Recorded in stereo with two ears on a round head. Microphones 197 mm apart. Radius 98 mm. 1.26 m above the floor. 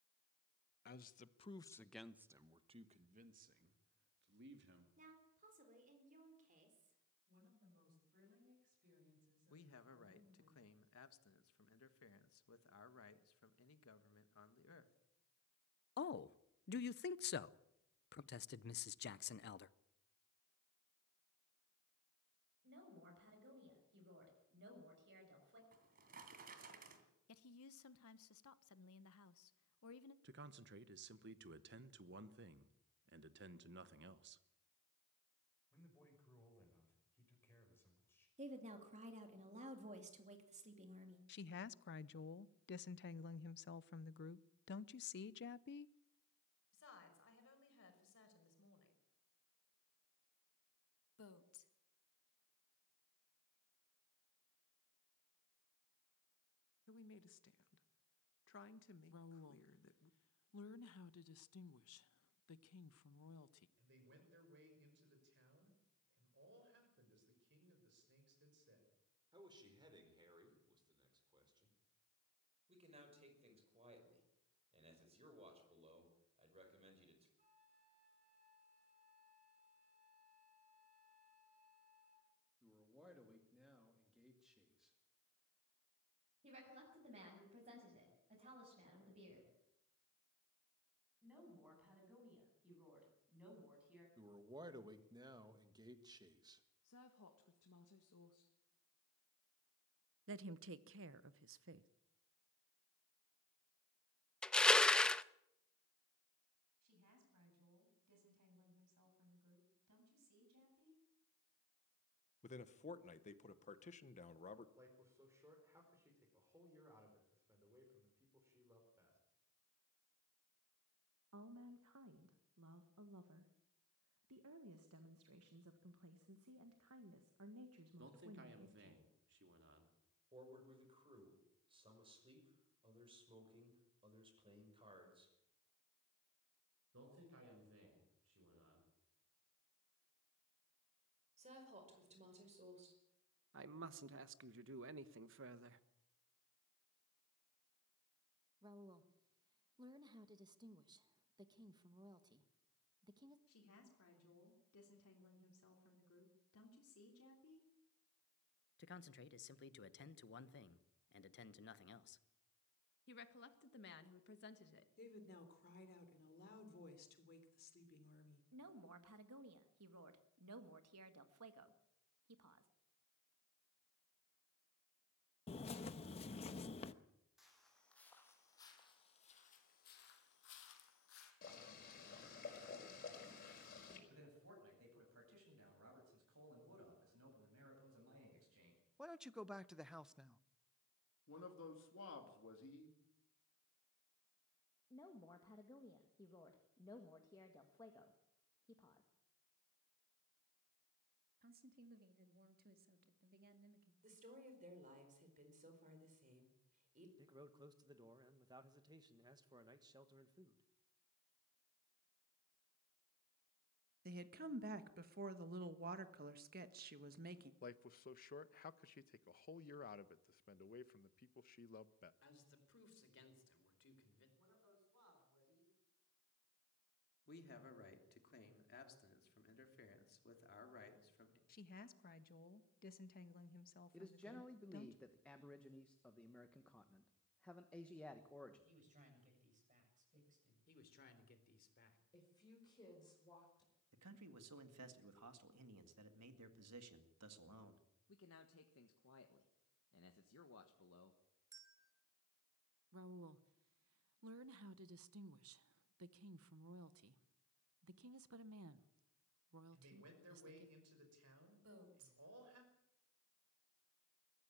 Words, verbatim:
as the proofs against him were too convincing to leave him. Now, possibly in your case, one of the most thrilling experiences. We have a right to claim abstinence from interference with our rights from any government on the earth. Oh, do you think so? Protested Missus Jackson Elder. No more Patagonia, he roared. No more Tierra del Fuego. Yet he used sometimes to stop suddenly in the house, or even... To concentrate is simply to attend to one thing, and attend to nothing else. When the boy grew old enough, he took care of the simple sh- David now cried out in a loud voice to wake the sleeping army. She has, cried Joel, disentangling himself from the group. Don't you see, Jappy? Besides, I have only heard for certain this morning. Boat. We made a stand, trying to make Raoul, clear that... We... Learn how to distinguish the king from royalty. And they went their way into the town, and all happened as the king of the snakes had said. How was she heading, Harry? Was the next question. We can now take things quietly, and as it's your watch below, I'd recommend you to... T- who were wide awake now and gave chase. He recollected the man who presented it, a tallish man with a beard. No more Patagonia, he roared. No more Tierra. Who were wide awake now and gave chase. Serve hot with tomato sauce. Let him take care of his faith. She has, cried Joel, disentangling himself from the group. Don't you see, Jappy? Within a fortnight, they put a partition down Robert. Life was so short, how could she take a whole year out of it to spend away from the people she loved best? All mankind love a lover. The earliest demonstrations of complacency and kindness are nature's most. Don't think I am vain, she went on. Forward were the crew, some asleep, others smoking, others playing cards. Don't think I am vain, she went on. Serve hot with tomato sauce. I mustn't ask you to do anything further. Raoul, learn how to distinguish the king from royalty. The king is... She has, cried Joel, disentangling himself from the group. Don't you see, Jappy? To concentrate is simply to attend to one thing, and attend to nothing else. He recollected the man who had presented it. David now cried out in a loud voice to wake the sleeping army. No more Patagonia, he roared. No more Tierra del Fuego. He paused. Within a fortnight, they put a partition down Robertson's coal and wood office and opened the Mariposa Mining Exchange. Why don't you go back to the house now? One of those swabs, was he? No more Patagonia, he roared. No more Tierra del Fuego. He paused. Constantine Levine warmed to his subject and began mimicking. The story of their lives had been so far the same. Each Dick rode close to the door and, without hesitation, asked for a night's shelter and food. They had come back before the little watercolor sketch she was making. Life was so short, how could she take a whole year out of it to spend away from the people she loved best? As the proofs against him were too convincing. One of those swabs, was he? We have a right to claim abstinence from interference with our rights from... She has, cried Joel, disentangling himself. It is generally believed that the Aborigines of the American continent have an Asiatic origin. He was trying to get these facts fixed. And he was trying to get these facts. A few kids walked... The country was so infested with hostile Indians that it made their position thus alone. We can now take things quietly, and as it's your watch below... Raoul, learn how to distinguish the king from royalty. The king is but a man. Royalty. And they went their way the into the town. Boat. And all happened.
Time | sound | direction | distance
0.8 | a man speaking | 45° left (ahead or behind) | 1.1 m
5.0 | a woman speaking | 35° right (ahead or behind) | 4.5 m
7.3 | a woman speaking | 50° right (ahead or behind) | 7.5 m
9.5 | a man speaking | 70° left (ahead or behind) | 1.6 m
16.0 | a man speaking | 50° left (ahead or behind) | 0.7 m
22.6 | a woman speaking | 55° right (ahead or behind) | 7 m
25.7 | a drawer | 40° right (ahead or behind) | 2.5 m
27.3 | a woman speaking | 70° left (ahead or behind) | 1.2 m
30.2 | a man speaking | 50° right (ahead or behind) | 1.0 m
35.7 | a man speaking | 10° left (ahead or behind) | 6 m
38.4 | a woman speaking | 30° right (ahead or behind) | 3 m
41.3 | a woman speaking | 50° left (ahead or behind) | 0.7 m
46.7 | a woman speaking | 60° left (ahead or behind) | 5 m
51.2 | a woman speaking | 75° left (ahead or behind) | 1.9 m
56.9 | a woman speaking | 60° left (ahead or behind) | 1.3 m
59.1 | a woman speaking | 70° left (ahead or behind) | 0.9 m
63.8 | a man speaking | 55° right (ahead or behind) | 6.5 m
69.3 | a man speaking | 20° right (ahead or behind) | 5 m
72.7 | a man speaking | 30° right (ahead or behind) | 5 m
77.4 | a flute | 35° right (ahead or behind) | 6 m
82.6 | a man speaking | centre (ahead or behind) | 2.5 m
86.4 | a woman speaking | 35° right (ahead or behind) | 6.5 m
91.2 | a woman speaking | 5° right (ahead or behind) | 9.5 m
94.2 | a man speaking | 20° right (ahead or behind) | 1.7 m
96.8 | a woman speaking | 75° left (ahead or behind) | 1.9 m
100.3 | a woman speaking | 65° right (ahead or behind) | 0.9 m
104.4 | crushing | 5° left (ahead or behind) | 0.5 m
106.8 | a woman speaking | 85° right | 7.5 m
112.4 | a man speaking | 35° left (ahead or behind) | 1.2 m
114.8 | a man speaking | 15° right (ahead or behind) | 4.5 m
121.3 | a woman speaking | 75° right (ahead or behind) | 1.7 m
128.0 | a man speaking | 55° right (ahead or behind) | 3.5 m
130.3 | a man speaking | 25° right (ahead or behind) | 6 m
136.9 | a man speaking | 65° right (ahead or behind) | 5.5 m
141.4 | a woman speaking | 30° right (ahead or behind) | 5 m
143.5 | a man speaking | 60° right (ahead or behind) | 1.1 m
148.6 | a woman speaking | 20° right (ahead or behind) | 1.6 m
153.5 | a woman speaking | 70° left (ahead or behind) | 3.5 m
158.8 | a man speaking | 55° left (ahead or behind) | 1.1 m
163.1 | a woman speaking | 50° left (ahead or behind) | 1.9 m
165.0 | a woman speaking | 45° left (ahead or behind) | 3 m
168.5 | a woman speaking | 80° right | 1.8 m
175.5 | a bird | 30° left (ahead or behind) | 0.9 m
177.4 | footsteps | centre (ahead or behind) | 4 m
181.4 | boiling | 40° left (ahead or behind) | 5 m
184.1 | a man speaking | 75° right (ahead or behind) | 9 m
189.0 | a man speaking | 5° right (ahead or behind) | 0.6 m
191.3 | a man speaking | 65° left (ahead or behind) | 3 m
194.9 | a woman speaking | 15° left (ahead or behind) | 1.8 m
201.4 | a woman speaking | 45° right (ahead or behind) | 2 m
204.0 | a woman speaking | 35° right (ahead or behind) | 4.5 m
207.2 | a man speaking | 20° right (ahead or behind) | 1.6 m
214.1 | a woman speaking | 45° right (ahead or behind) | 1.3 m
217.6 | a man speaking | 40° left (ahead or behind) | 0.8 m
222.2 | a man speaking | 60° left (ahead or behind) | 4.5 m
224.4 | a man speaking | 85° right | 9.5 m
227.3 | a man speaking | 45° left (ahead or behind) | 3 m
231.5 | a woman speaking | 45° left (ahead or behind) | 1.6 m
233.9 | a man speaking | 5° left (ahead or behind) | 1.3 m
238.7 | a man speaking | 35° right (ahead or behind) | 8 m
240.7 | a man speaking | 45° left (ahead or behind) | 3.5 m
242.1 | a woman speaking | 20° left (ahead or behind) | 4.5 m
243.9 | a man speaking | 85° right | 2.0 m
248.1 | a man speaking | 70° left (ahead or behind) | 1.5 m
251.5 | a bell | 15° right (ahead or behind) | 1.8 m
252.9 | a woman speaking | 70° right (ahead or behind) | 1.1 m
259.7 | a man speaking | 75° right (ahead or behind) | 5.5 m
261.6 | a woman speaking | 65° right (ahead or behind) | 5 m